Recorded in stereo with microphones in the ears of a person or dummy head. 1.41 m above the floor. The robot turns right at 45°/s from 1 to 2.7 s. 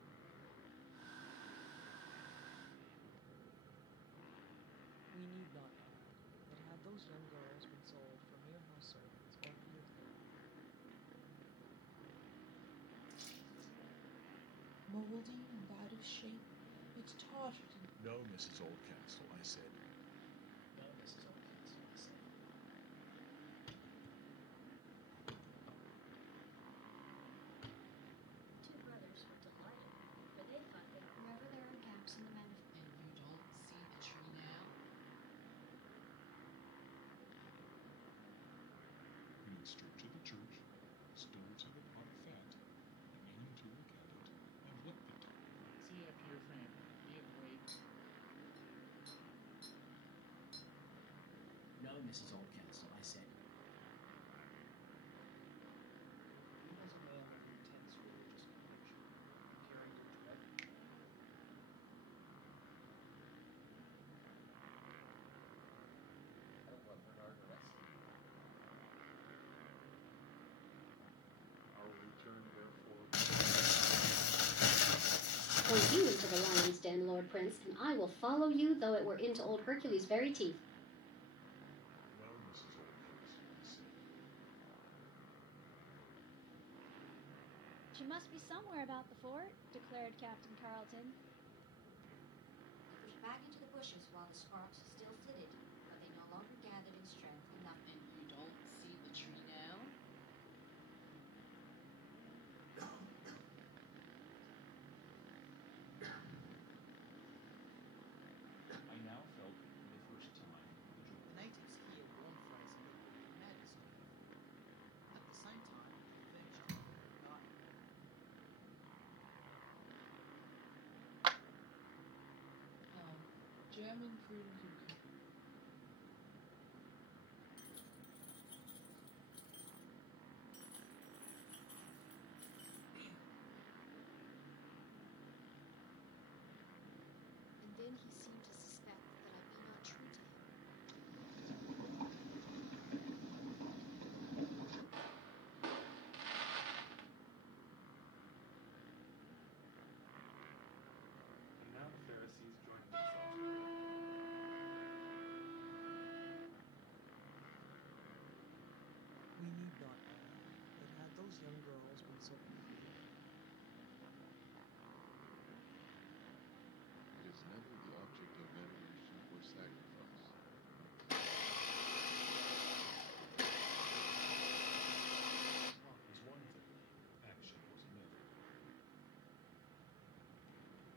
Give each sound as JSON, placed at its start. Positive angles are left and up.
{"t": 5.1, "sound": "a woman speaking", "side_deg": -35, "distance_m": 0.8}
{"t": 9.4, "sound": "a finger snap", "side_deg": 25, "distance_m": 0.7}
{"t": 13.1, "sound": "a splash", "side_deg": -40, "distance_m": 2.5}
{"t": 14.9, "sound": "a woman speaking", "side_deg": -20, "distance_m": 1.3}
{"t": 18.0, "sound": "a man speaking", "side_deg": -45, "distance_m": 0.6}
{"t": 20.7, "sound": "a man speaking", "side_deg": -75, "distance_m": 5.0}
{"t": 23.7, "sound": "a thud", "side_deg": 20, "distance_m": 1.8}
{"t": 28.5, "sound": "a woman speaking", "side_deg": -80, "distance_m": 2.5}
{"t": 31.2, "sound": "a woman speaking", "side_deg": -55, "distance_m": 4.0}
{"t": 32.7, "sound": "a woman speaking", "side_deg": -80, "distance_m": 5.0}
{"t": 39.4, "sound": "a man speaking", "side_deg": 50, "distance_m": 1.2}
{"t": 45.8, "sound": "a man speaking", "side_deg": 0, "distance_m": 1.6}
{"t": 47.7, "sound": "a clink", "side_deg": 30, "distance_m": 0.8}
{"t": 51.8, "sound": "a man speaking", "side_deg": 50, "distance_m": 1.4}
{"t": 56.6, "sound": "a man speaking", "side_deg": -65, "distance_m": 3.5}
{"t": 60.6, "sound": "a finger snap", "side_deg": -50, "distance_m": 0.7}
{"t": 66.7, "sound": "a man speaking", "side_deg": 15, "distance_m": 3.0}
{"t": 71.8, "sound": "a man speaking", "side_deg": -20, "distance_m": 1.4}
{"t": 73.1, "sound": "crumpling", "side_deg": 75, "distance_m": 1.0}
{"t": 75.7, "sound": "a woman speaking", "side_deg": 0, "distance_m": 2.5}
{"t": 82.1, "sound": "a man speaking", "side_deg": -10, "distance_m": 3.0}
{"t": 87.9, "sound": "a woman speaking", "side_deg": -20, "distance_m": 0.7}
{"t": 92.9, "sound": "a woman speaking", "side_deg": -75, "distance_m": 3.5}
{"t": 97.9, "sound": "a woman speaking", "side_deg": 10, "distance_m": 2.5}
{"t": 102.8, "sound": "a cough", "side_deg": -60, "distance_m": 4.0}
{"t": 108.9, "sound": "a man speaking", "side_deg": 25, "distance_m": 2.5}
{"t": 111.3, "sound": "a man speaking", "side_deg": -55, "distance_m": 1.4}
{"t": 116.7, "sound": "a thud", "side_deg": -60, "distance_m": 3.5}
{"t": 121.2, "sound": "a clap", "side_deg": -30, "distance_m": 0.7}
{"t": 122.9, "sound": "a woman speaking", "side_deg": -30, "distance_m": 1.8}
{"t": 124.9, "sound": "a snare drum", "side_deg": -30, "distance_m": 3.0}
{"t": 127.6, "sound": "keys jangling", "side_deg": 30, "distance_m": 0.6}
{"t": 130.5, "sound": "keys jangling", "side_deg": -5, "distance_m": 2.5}
{"t": 132.9, "sound": "throat clearing", "side_deg": -25, "distance_m": 2.0}
{"t": 137.6, "sound": "a woman speaking", "side_deg": 55, "distance_m": 0.9}
{"t": 140.9, "sound": "boiling", "side_deg": -60, "distance_m": 6.5}
{"t": 144.9, "sound": "a pop", "side_deg": -65, "distance_m": 1.9}
{"t": 151.6, "sound": "a man speaking", "side_deg": -35, "distance_m": 3.5}
{"t": 152.9, "sound": "a flute", "side_deg": -35, "distance_m": 2.0}
{"t": 159.3, "sound": "a woman speaking", "side_deg": -70, "distance_m": 0.6}
{"t": 162.5, "sound": "a drawer", "side_deg": -55, "distance_m": 5.5}
{"t": 167.2, "sound": "a man speaking", "side_deg": -30, "distance_m": 1.2}
{"t": 171.0, "sound": "a blender", "side_deg": 45, "distance_m": 0.7}
{"t": 175.8, "sound": "a man speaking", "side_deg": 10, "distance_m": 1.9}